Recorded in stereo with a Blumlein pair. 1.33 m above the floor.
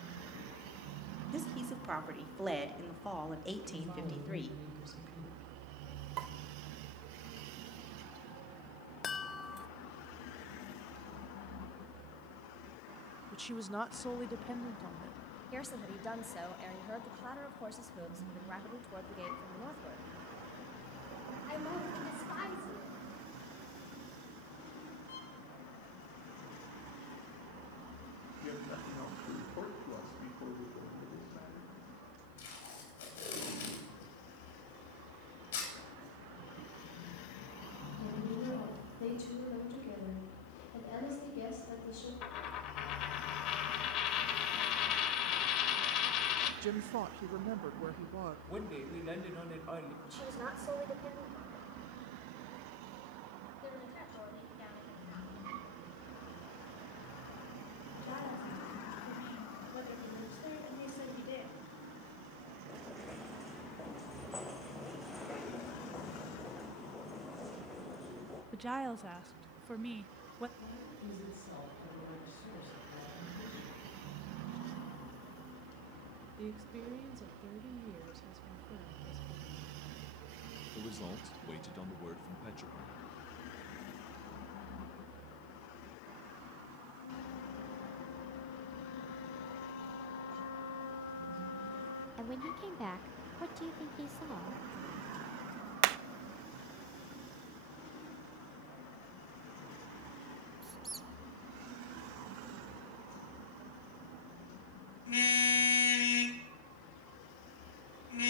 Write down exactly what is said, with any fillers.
This piece of property fled in the fall of eighteen fifty-three. But she was not solely dependent on it. Scarcely had he done so ere he heard the clatter of horses' hooves moving rapidly toward the gate from the northward. I loathe and despise you. You have nothing else to report to us before we go into this matter. And meanwhile, they two rode together, and Ellerslie guessed that the ship. Jim thought he remembered where he was. One day we landed on an island. She was not solely dependent on it. There was a trapdoor leading down into the mountain. Giles asked whether he lives there, and they said he did. But Giles asked, for me, what is itself a large source of the experience of thirty years has confirmed this belief. The result waited on the word from Petra. And when he came back, what do you think he saw?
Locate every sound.
1.3 s a woman speaking: 15° right, 3 m; by 4.6 s 20° left, 2.5 m
3.6 s a woman speaking: 20° right, 6.5 m
6.2 s a pop: 35° right, 3.5 m
9.0 s a chime: 20° left, 1.1 m
13.3 s a woman speaking: straight ahead, 0.5 m
15.5 s a woman speaking: 5° left, 2.0 m
21.5 s a woman speaking: 35° left, 5 m
25.1 s a violin: 65° left, 4.5 m
28.4 s a man speaking: 45° left, 3 m
32.4 s tape being pulled: 55° left, 9.5 m
38.0 s a woman speaking: 60° left, 8 m
42.2 s a dropped coin: 35° left, 2.5 m
46.6 s a woman speaking: 55° right, 0.6 m
48.5 s a woman speaking: straight ahead, 6 m
50.0 s a woman speaking: 15° right, 7 m
53.6 s a woman speaking: 35° left, 7.5 m
57.9 s a woman speaking: 60° left, 6 m
62.7 s footsteps: 10° left, 4.5 m
68.5 s a woman speaking: 5° right, 0.9 m
70.6 s a woman speaking: 70° left, 9.5 m
76.4 s a woman speaking: 25° right, 2.5 m
80.7 s a man speaking: 10° left, 1.4 m
87.0 s a flute: 55° left, 1.7 m
92.2 s a woman speaking: straight ahead, 1.0 m
95.8 s hammering: 45° right, 0.6 m
100.6 s a squeak: 10° right, 1.0 m
105.1 s a car horn: 65° left, 3 m